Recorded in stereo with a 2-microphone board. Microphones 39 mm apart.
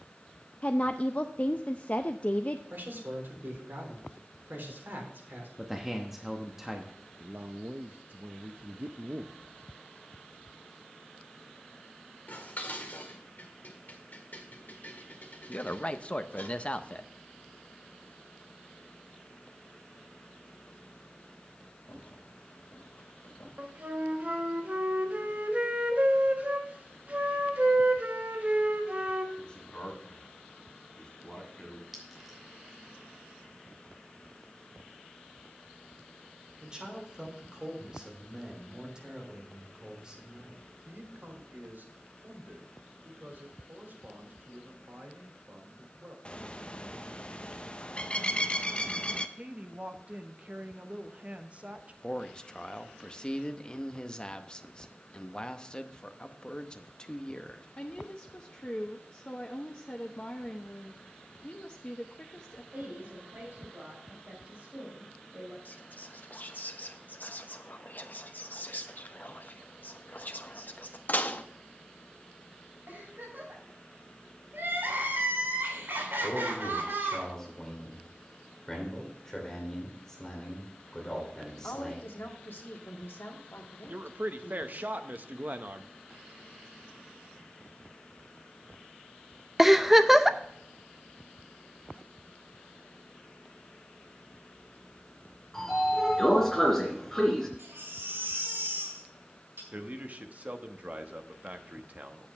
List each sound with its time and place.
0.6 s a woman speaking: 40° left (ahead or behind), 0.5 m
2.7 s a man speaking: 65° right (ahead or behind), 3.5 m
5.6 s a man speaking: 5° right (ahead or behind), 1.1 m
7.2 s a man speaking: 55° right (ahead or behind), 0.5 m
12.3 s dishes clattering: 55° left (ahead or behind), 1.7 m
15.5 s a man speaking: 35° left (ahead or behind), 0.7 m
21.9 s a rattle: 50° left (ahead or behind), 3 m
23.6 s a flute: 45° right (ahead or behind), 1.4 m
29.4 s a man speaking: 30° left (ahead or behind), 6 m
31.9 s a clink: centre (ahead or behind), 2.5 m
36.6 s a man speaking: 20° right (ahead or behind), 3.5 m
40.8 s a man speaking: 65° right (ahead or behind), 2.5 m
46.2 s a bird: 30° left (ahead or behind), 0.6 m
49.4 s a woman speaking: 40° right (ahead or behind), 0.9 m
52.0 s a man speaking: 25° left (ahead or behind), 0.7 m
57.8 s a woman speaking: 30° left (ahead or behind), 0.8 m
62.7 s a woman speaking: 45° right (ahead or behind), 5 m
65.7 s whispering: 50° left (ahead or behind), 1.0 m
71.1 s dishes clattering: 50° left (ahead or behind), 0.7 m
72.9 s a giggle: 55° right (ahead or behind), 4 m
74.5 s crying: 70° right (ahead or behind), 3 m
76.2 s a man speaking: 20° left (ahead or behind), 3 m
81.6 s a woman speaking: 75° left (ahead or behind), 1.9 m
83.9 s a man speaking: 50° right (ahead or behind), 0.8 m
89.6 s a giggle: 10° right (ahead or behind), 0.5 m
95.5 s a sliding door: 15° left (ahead or behind), 3 m
97.6 s a baby crying: 85° right, 4 m
99.7 s a man speaking: 40° right (ahead or behind), 1.0 m